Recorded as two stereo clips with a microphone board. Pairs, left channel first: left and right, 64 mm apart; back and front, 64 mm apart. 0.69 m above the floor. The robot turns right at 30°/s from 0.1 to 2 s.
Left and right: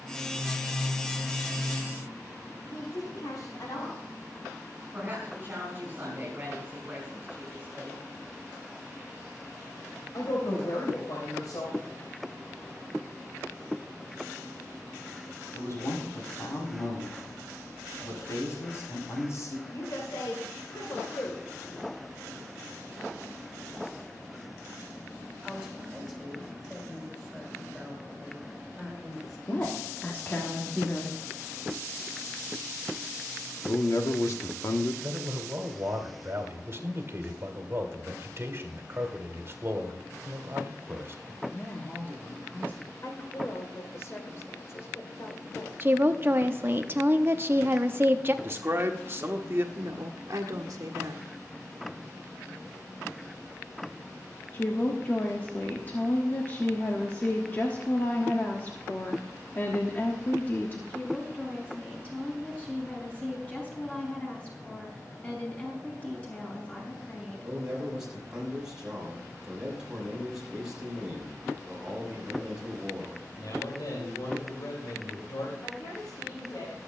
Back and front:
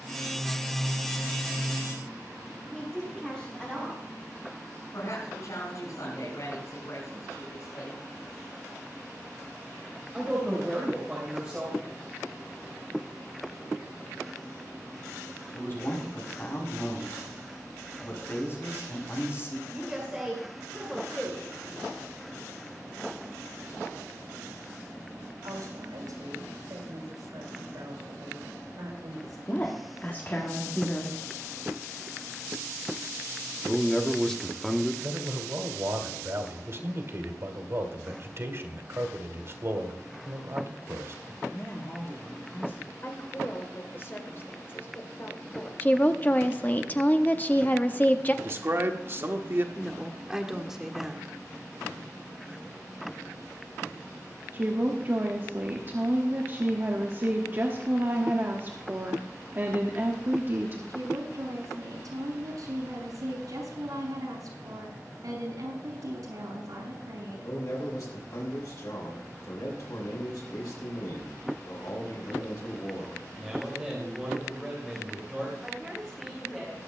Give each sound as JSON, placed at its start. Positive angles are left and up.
{"t": 2.7, "sound": "a woman speaking", "azimuth_deg": 100, "distance_m": 5.0}
{"t": 4.9, "sound": "a woman speaking", "azimuth_deg": -150, "distance_m": 6.0}
{"t": 10.1, "sound": "a woman speaking", "azimuth_deg": 75, "distance_m": 3.0}
{"t": 15.5, "sound": "a man speaking", "azimuth_deg": 130, "distance_m": 5.0}
{"t": 19.7, "sound": "a woman speaking", "azimuth_deg": 75, "distance_m": 3.0}
{"t": 25.4, "sound": "a woman speaking", "azimuth_deg": 10, "distance_m": 4.5}
{"t": 29.5, "sound": "a woman speaking", "azimuth_deg": 135, "distance_m": 1.7}
{"t": 33.7, "sound": "a man speaking", "azimuth_deg": 100, "distance_m": 1.3}
{"t": 35.0, "sound": "a man speaking", "azimuth_deg": -45, "distance_m": 1.8}
{"t": 41.5, "sound": "a man speaking", "azimuth_deg": 140, "distance_m": 1.9}
{"t": 43.0, "sound": "a woman speaking", "azimuth_deg": 130, "distance_m": 2.5}
{"t": 45.8, "sound": "a woman speaking", "azimuth_deg": -130, "distance_m": 0.9}
{"t": 48.4, "sound": "a man speaking", "azimuth_deg": -45, "distance_m": 1.5}
{"t": 49.8, "sound": "a woman speaking", "azimuth_deg": -80, "distance_m": 1.6}
{"t": 54.5, "sound": "a woman speaking", "azimuth_deg": 40, "distance_m": 1.4}
{"t": 60.9, "sound": "a woman speaking", "azimuth_deg": 20, "distance_m": 5.5}
{"t": 67.4, "sound": "a man speaking", "azimuth_deg": -170, "distance_m": 6.0}
{"t": 73.3, "sound": "a man speaking", "azimuth_deg": 80, "distance_m": 3.0}
{"t": 75.6, "sound": "a woman speaking", "azimuth_deg": 80, "distance_m": 4.5}